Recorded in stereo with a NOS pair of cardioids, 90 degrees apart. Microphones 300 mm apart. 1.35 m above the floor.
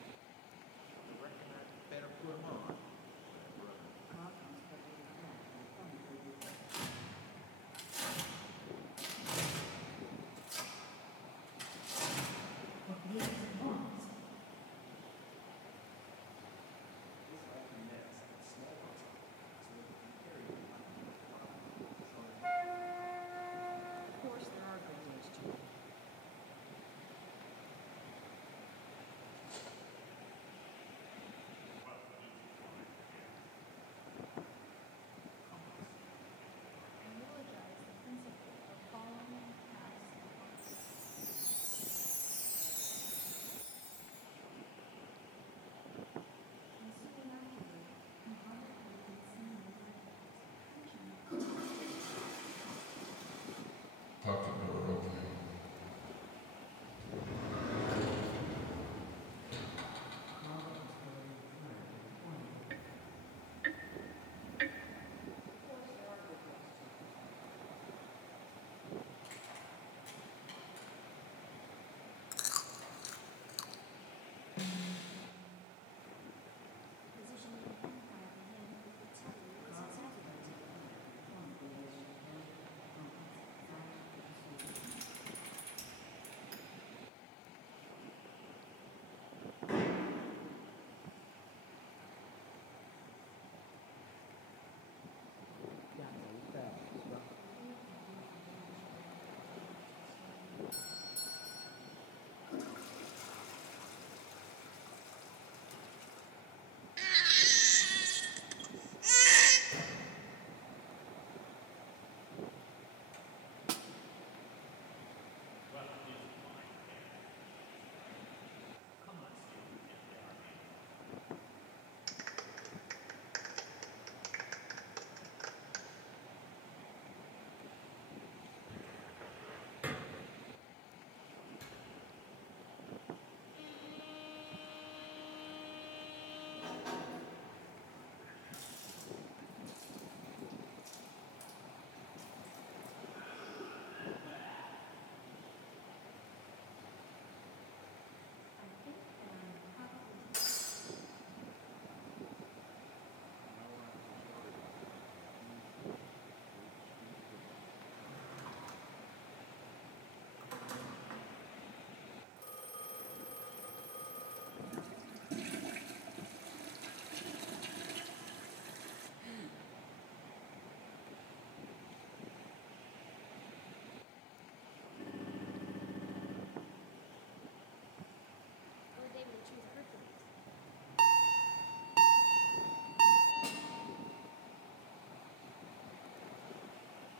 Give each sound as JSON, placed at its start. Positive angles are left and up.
{"t": 1.1, "sound": "a man speaking", "azimuth_deg": 70, "distance_m": 1.3}
{"t": 4.0, "sound": "a woman speaking", "azimuth_deg": 0, "distance_m": 3.5}
{"t": 6.4, "sound": "tearing paper", "azimuth_deg": 0, "distance_m": 3.0}
{"t": 12.9, "sound": "a man speaking", "azimuth_deg": 25, "distance_m": 1.9}
{"t": 17.3, "sound": "a man speaking", "azimuth_deg": 65, "distance_m": 3.0}
{"t": 22.4, "sound": "a flute", "azimuth_deg": -5, "distance_m": 0.7}
{"t": 24.1, "sound": "a woman speaking", "azimuth_deg": -60, "distance_m": 1.1}
{"t": 29.3, "sound": "cutlery clinking", "azimuth_deg": 5, "distance_m": 1.8}
{"t": 31.8, "sound": "a man speaking", "azimuth_deg": 15, "distance_m": 5.0}
{"t": 37.0, "sound": "a woman speaking", "azimuth_deg": 5, "distance_m": 2.5}
{"t": 40.6, "sound": "a chime", "azimuth_deg": 5, "distance_m": 3.0}
{"t": 46.8, "sound": "a woman speaking", "azimuth_deg": -50, "distance_m": 2.0}
{"t": 51.3, "sound": "a toilet flushing", "azimuth_deg": 5, "distance_m": 3.0}
{"t": 53.7, "sound": "a sliding door", "azimuth_deg": 40, "distance_m": 3.0}
{"t": 60.3, "sound": "a woman speaking", "azimuth_deg": 70, "distance_m": 5.0}
{"t": 62.7, "sound": "ticking", "azimuth_deg": -45, "distance_m": 0.5}
{"t": 65.5, "sound": "a woman speaking", "azimuth_deg": 10, "distance_m": 2.5}
{"t": 69.2, "sound": "crushing", "azimuth_deg": 40, "distance_m": 4.5}
{"t": 72.3, "sound": "chewing", "azimuth_deg": 60, "distance_m": 0.6}
{"t": 74.6, "sound": "a snare drum", "azimuth_deg": 40, "distance_m": 1.2}
{"t": 77.0, "sound": "a woman speaking", "azimuth_deg": -5, "distance_m": 1.4}
{"t": 79.6, "sound": "a woman speaking", "azimuth_deg": 60, "distance_m": 2.5}
{"t": 84.6, "sound": "typing on a keyboard", "azimuth_deg": -20, "distance_m": 2.5}
{"t": 86.5, "sound": "hammering", "azimuth_deg": -45, "distance_m": 1.6}
{"t": 89.7, "sound": "hammering", "azimuth_deg": 10, "distance_m": 5.0}
{"t": 96.0, "sound": "a man speaking", "azimuth_deg": 35, "distance_m": 0.7}
{"t": 97.4, "sound": "a woman speaking", "azimuth_deg": -20, "distance_m": 2.5}
{"t": 100.7, "sound": "a doorbell", "azimuth_deg": 30, "distance_m": 3.5}
{"t": 102.5, "sound": "a toilet flushing", "azimuth_deg": 65, "distance_m": 0.7}
{"t": 107.0, "sound": "a baby crying", "azimuth_deg": -50, "distance_m": 0.5}
{"t": 109.7, "sound": "a door slam", "azimuth_deg": 30, "distance_m": 3.5}
{"t": 113.7, "sound": "a snare drum", "azimuth_deg": -70, "distance_m": 0.7}
{"t": 115.7, "sound": "a man speaking", "azimuth_deg": 10, "distance_m": 5.5}
{"t": 122.1, "sound": "a clap", "azimuth_deg": -55, "distance_m": 0.8}
{"t": 128.7, "sound": "a cupboard door", "azimuth_deg": -5, "distance_m": 0.5}
{"t": 131.6, "sound": "a door slam", "azimuth_deg": 45, "distance_m": 3.5}
{"t": 133.5, "sound": "a violin", "azimuth_deg": 55, "distance_m": 0.9}
{"t": 136.6, "sound": "a sliding door", "azimuth_deg": 0, "distance_m": 3.0}
{"t": 138.2, "sound": "a running tap", "azimuth_deg": 10, "distance_m": 3.0}
{"t": 143.1, "sound": "a cough", "azimuth_deg": 5, "distance_m": 3.5}
{"t": 148.6, "sound": "a woman speaking", "azimuth_deg": 55, "distance_m": 2.5}
{"t": 150.3, "sound": "breaking glass", "azimuth_deg": 25, "distance_m": 3.5}
{"t": 153.5, "sound": "a man speaking", "azimuth_deg": -25, "distance_m": 0.8}
{"t": 157.9, "sound": "a drawer", "azimuth_deg": -65, "distance_m": 1.8}
{"t": 162.4, "sound": "a phone ringing", "azimuth_deg": 30, "distance_m": 1.9}
{"t": 164.6, "sound": "a toilet flushing", "azimuth_deg": -35, "distance_m": 0.7}
{"t": 169.2, "sound": "a gasp", "azimuth_deg": -25, "distance_m": 0.8}
{"t": 175.0, "sound": "a gunshot", "azimuth_deg": 25, "distance_m": 3.0}
{"t": 179.0, "sound": "a woman speaking", "azimuth_deg": 60, "distance_m": 0.7}
{"t": 180.5, "sound": "a bell", "azimuth_deg": -55, "distance_m": 0.7}
{"t": 183.4, "sound": "a snare drum", "azimuth_deg": 35, "distance_m": 4.0}